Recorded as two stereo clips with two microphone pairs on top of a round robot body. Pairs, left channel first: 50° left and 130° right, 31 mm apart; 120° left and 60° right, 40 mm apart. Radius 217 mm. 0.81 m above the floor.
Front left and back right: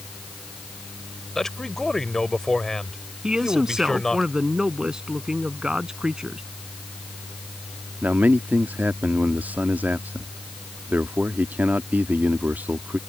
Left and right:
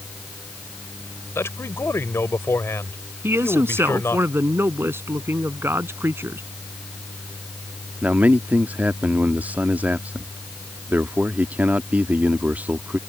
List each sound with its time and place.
1.4 s a man speaking: 125° left
3.2 s a man speaking: 65° right
8.0 s a man speaking: 105° right